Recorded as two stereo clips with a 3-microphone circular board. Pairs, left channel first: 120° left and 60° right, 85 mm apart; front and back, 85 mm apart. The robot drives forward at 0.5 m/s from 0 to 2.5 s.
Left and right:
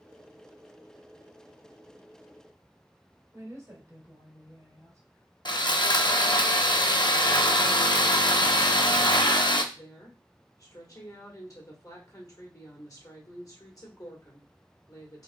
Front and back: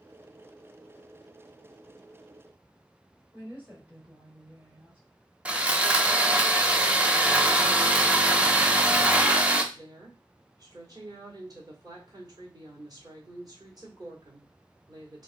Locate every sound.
3.3 s a woman speaking: 110° right, 2.5 m
5.5 s sawing: 105° left, 0.5 m
9.7 s a woman speaking: 155° left, 1.5 m